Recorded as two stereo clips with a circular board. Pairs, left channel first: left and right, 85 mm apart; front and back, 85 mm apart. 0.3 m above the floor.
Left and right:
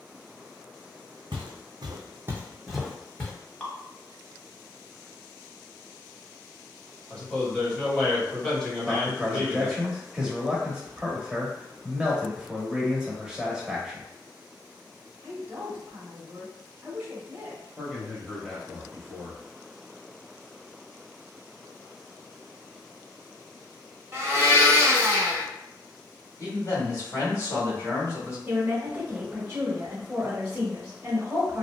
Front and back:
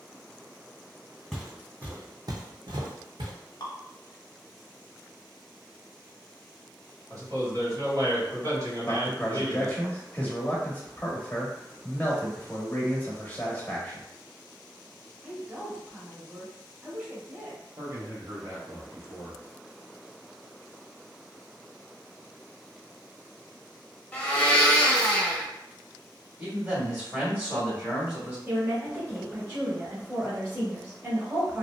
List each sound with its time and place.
1.3 s footsteps: 85° right, 1.2 m; by 3.3 s 160° left, 1.4 m
3.6 s dripping: 15° left, 0.8 m
7.1 s a man speaking: 160° left, 2.0 m
8.9 s a man speaking: 25° right, 0.9 m
15.2 s a woman speaking: 135° right, 1.1 m
17.8 s a man speaking: 160° left, 1.2 m
24.1 s a blender: 60° right, 0.8 m
26.4 s a man speaking: 120° left, 1.7 m
28.5 s a woman speaking: 140° right, 1.1 m